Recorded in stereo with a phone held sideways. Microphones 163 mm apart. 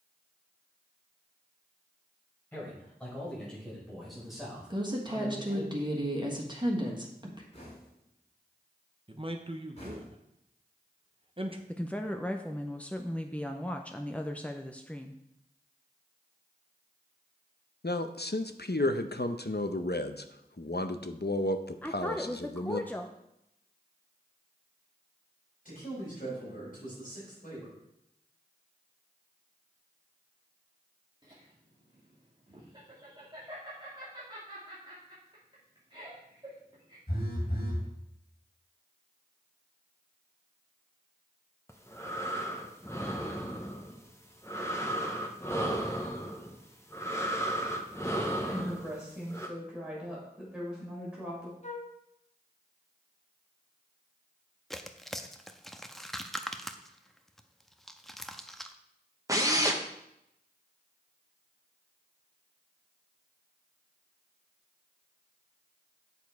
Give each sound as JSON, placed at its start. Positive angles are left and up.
{"t": 2.5, "sound": "a man speaking", "side_deg": 10, "distance_m": 6.0}
{"t": 4.7, "sound": "a woman speaking", "side_deg": -25, "distance_m": 1.5}
{"t": 7.5, "sound": "knocking", "side_deg": 40, "distance_m": 3.0}
{"t": 9.1, "sound": "a man speaking", "side_deg": -35, "distance_m": 1.1}
{"t": 11.7, "sound": "a woman speaking", "side_deg": 10, "distance_m": 0.6}
{"t": 17.8, "sound": "a man speaking", "side_deg": 80, "distance_m": 0.7}
{"t": 21.8, "sound": "a woman speaking", "side_deg": 10, "distance_m": 0.6}
{"t": 25.6, "sound": "a man speaking", "side_deg": 55, "distance_m": 6.0}
{"t": 31.2, "sound": "laughter", "side_deg": -30, "distance_m": 2.5}
{"t": 37.1, "sound": "a phone buzzing", "side_deg": 65, "distance_m": 4.0}
{"t": 41.7, "sound": "breathing", "side_deg": 15, "distance_m": 1.0}
{"t": 48.5, "sound": "a woman speaking", "side_deg": -5, "distance_m": 5.0}
{"t": 51.6, "sound": "a flute", "side_deg": 45, "distance_m": 0.9}
{"t": 54.7, "sound": "tearing paper", "side_deg": 0, "distance_m": 0.6}
{"t": 59.3, "sound": "a drill", "side_deg": -20, "distance_m": 1.0}